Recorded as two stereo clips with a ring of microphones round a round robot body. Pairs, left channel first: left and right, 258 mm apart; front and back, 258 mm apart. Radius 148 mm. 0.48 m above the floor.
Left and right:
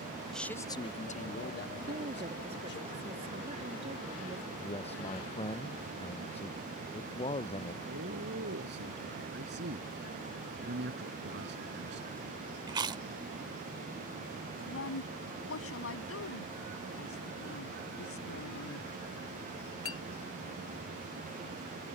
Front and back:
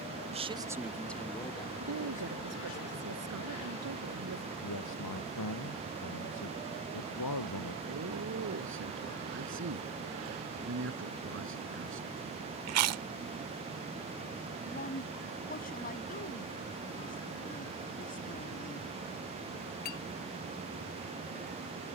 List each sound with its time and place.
0.3 s a man speaking: 175° left; by 2.8 s 50° left
1.8 s a woman speaking: 160° right
4.6 s a man speaking: 25° left
7.8 s a man speaking: 145° right
12.7 s chewing: 165° right
14.7 s a woman speaking: 60° left
19.9 s a clink: 60° left